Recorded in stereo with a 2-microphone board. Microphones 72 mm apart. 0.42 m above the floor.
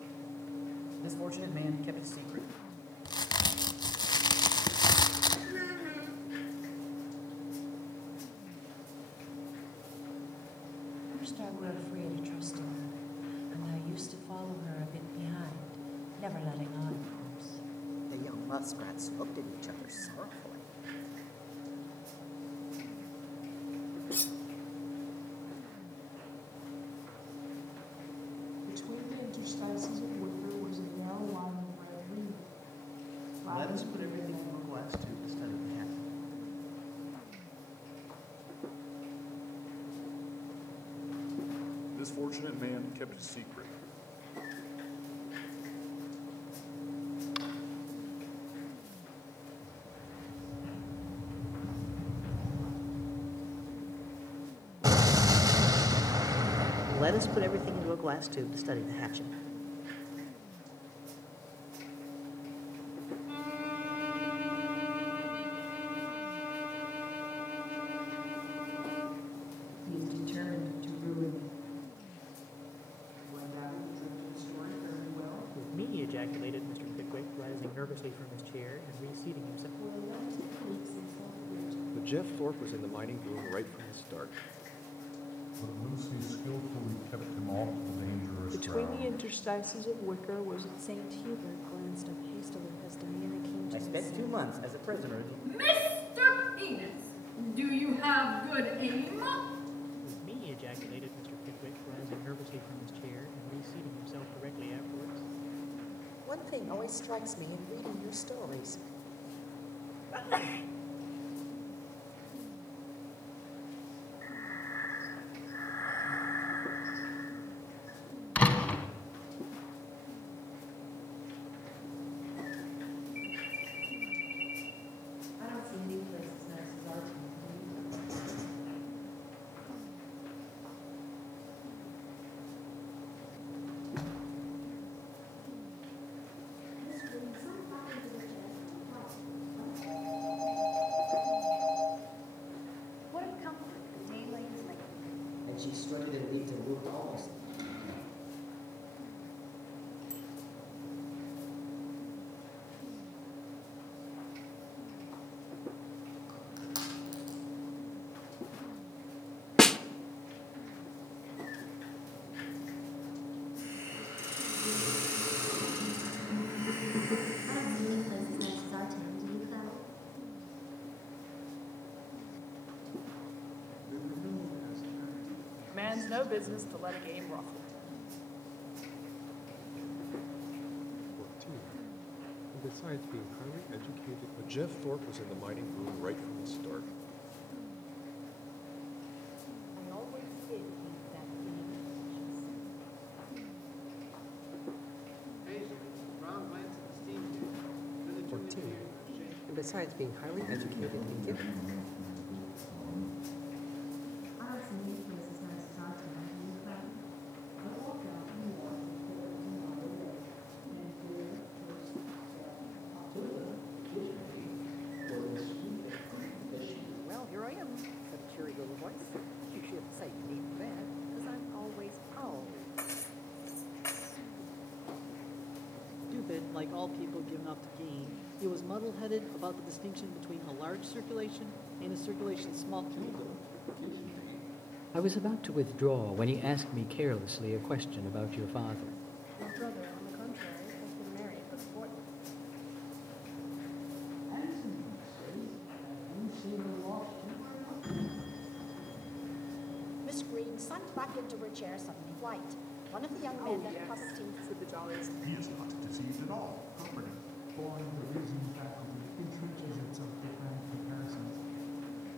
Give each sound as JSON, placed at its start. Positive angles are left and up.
{"t": 1.0, "sound": "a man speaking", "side_deg": -35, "distance_m": 2.5}
{"t": 3.0, "sound": "a crack", "side_deg": 75, "distance_m": 0.9}
{"t": 5.5, "sound": "a child speaking", "side_deg": -30, "distance_m": 1.1}
{"t": 11.1, "sound": "a woman speaking", "side_deg": -10, "distance_m": 3.0}
{"t": 18.1, "sound": "a woman speaking", "side_deg": 50, "distance_m": 1.4}
{"t": 24.1, "sound": "cutlery clinking", "side_deg": 30, "distance_m": 0.6}
{"t": 28.7, "sound": "a woman speaking", "side_deg": -65, "distance_m": 3.5}
{"t": 33.5, "sound": "a man speaking", "side_deg": -40, "distance_m": 3.5}
{"t": 34.9, "sound": "a thud", "side_deg": -60, "distance_m": 0.5}
{"t": 41.9, "sound": "a man speaking", "side_deg": 45, "distance_m": 1.5}
{"t": 47.4, "sound": "tapping", "side_deg": -5, "distance_m": 4.5}
{"t": 49.6, "sound": "a rattle", "side_deg": -75, "distance_m": 9.0}
{"t": 54.8, "sound": "an explosion", "side_deg": -55, "distance_m": 1.1}
{"t": 56.9, "sound": "a man speaking", "side_deg": -35, "distance_m": 0.9}
{"t": 63.3, "sound": "a violin", "side_deg": -20, "distance_m": 1.7}
{"t": 69.9, "sound": "a woman speaking", "side_deg": 25, "distance_m": 3.5}
{"t": 73.3, "sound": "a man speaking", "side_deg": -70, "distance_m": 6.0}
{"t": 75.5, "sound": "a man speaking", "side_deg": 35, "distance_m": 1.3}
{"t": 79.8, "sound": "a woman speaking", "side_deg": -70, "distance_m": 6.0}
{"t": 81.9, "sound": "a man speaking", "side_deg": 25, "distance_m": 0.9}
{"t": 85.6, "sound": "a man speaking", "side_deg": 50, "distance_m": 2.5}
{"t": 88.5, "sound": "a woman speaking", "side_deg": 20, "distance_m": 1.5}
{"t": 90.8, "sound": "a woman speaking", "side_deg": 5, "distance_m": 1.3}
{"t": 93.7, "sound": "a man speaking", "side_deg": -50, "distance_m": 2.0}
{"t": 95.5, "sound": "a shout", "side_deg": -25, "distance_m": 5.0}
{"t": 100.0, "sound": "a man speaking", "side_deg": 15, "distance_m": 1.0}
{"t": 106.2, "sound": "a woman speaking", "side_deg": 60, "distance_m": 1.7}
{"t": 110.1, "sound": "a sneeze", "side_deg": 30, "distance_m": 0.8}
{"t": 114.2, "sound": "breathing", "side_deg": 35, "distance_m": 1.8}
{"t": 118.3, "sound": "a door slam", "side_deg": 20, "distance_m": 1.9}
{"t": 123.2, "sound": "an alarm", "side_deg": -15, "distance_m": 3.0}
{"t": 125.4, "sound": "a woman speaking", "side_deg": -20, "distance_m": 9.0}
{"t": 127.9, "sound": "an explosion", "side_deg": -45, "distance_m": 6.5}
{"t": 134.0, "sound": "knocking", "side_deg": 0, "distance_m": 2.0}
{"t": 136.8, "sound": "a woman speaking", "side_deg": -35, "distance_m": 7.0}
{"t": 139.8, "sound": "a phone ringing", "side_deg": 15, "distance_m": 6.5}
{"t": 143.1, "sound": "a woman speaking", "side_deg": 25, "distance_m": 4.0}
{"t": 145.5, "sound": "a man speaking", "side_deg": -75, "distance_m": 6.0}
{"t": 147.4, "sound": "a drawer", "side_deg": -65, "distance_m": 4.0}
{"t": 150.1, "sound": "a bicycle bell", "side_deg": -5, "distance_m": 4.0}
{"t": 156.3, "sound": "crushing", "side_deg": -80, "distance_m": 5.0}
{"t": 159.6, "sound": "a snare drum", "side_deg": 10, "distance_m": 0.6}
{"t": 163.6, "sound": "a hiss", "side_deg": -35, "distance_m": 6.5}
{"t": 167.5, "sound": "a woman speaking", "side_deg": -75, "distance_m": 5.5}
{"t": 173.9, "sound": "a man speaking", "side_deg": -60, "distance_m": 5.5}
{"t": 175.7, "sound": "a woman speaking", "side_deg": -30, "distance_m": 1.7}
{"t": 181.2, "sound": "a man speaking", "side_deg": 25, "distance_m": 0.9}
{"t": 184.4, "sound": "a man speaking", "side_deg": 5, "distance_m": 1.2}
{"t": 189.8, "sound": "a woman speaking", "side_deg": -25, "distance_m": 2.5}
{"t": 195.4, "sound": "a man speaking", "side_deg": -15, "distance_m": 4.5}
{"t": 198.3, "sound": "a man speaking", "side_deg": -35, "distance_m": 1.0}
{"t": 200.3, "sound": "a man speaking", "side_deg": -25, "distance_m": 5.0}
{"t": 204.4, "sound": "a woman speaking", "side_deg": 40, "distance_m": 4.5}
{"t": 207.6, "sound": "a woman speaking", "side_deg": -65, "distance_m": 6.5}
{"t": 213.1, "sound": "a man speaking", "side_deg": -85, "distance_m": 8.0}
{"t": 217.0, "sound": "a man speaking", "side_deg": -25, "distance_m": 0.9}
{"t": 222.8, "sound": "keys jangling", "side_deg": 40, "distance_m": 1.2}
{"t": 226.1, "sound": "a man speaking", "side_deg": -15, "distance_m": 0.8}
{"t": 232.9, "sound": "a man speaking", "side_deg": -70, "distance_m": 3.5}
{"t": 234.9, "sound": "a man speaking", "side_deg": -20, "distance_m": 1.0}
{"t": 239.4, "sound": "a woman speaking", "side_deg": 30, "distance_m": 2.5}
{"t": 244.3, "sound": "a man speaking", "side_deg": -50, "distance_m": 3.5}
{"t": 247.8, "sound": "a sliding door", "side_deg": -10, "distance_m": 1.9}
{"t": 250.0, "sound": "a woman speaking", "side_deg": 5, "distance_m": 2.5}
{"t": 253.4, "sound": "a woman speaking", "side_deg": -35, "distance_m": 1.4}
{"t": 255.2, "sound": "a man speaking", "side_deg": -45, "distance_m": 3.5}
{"t": 256.8, "sound": "a man speaking", "side_deg": -65, "distance_m": 4.0}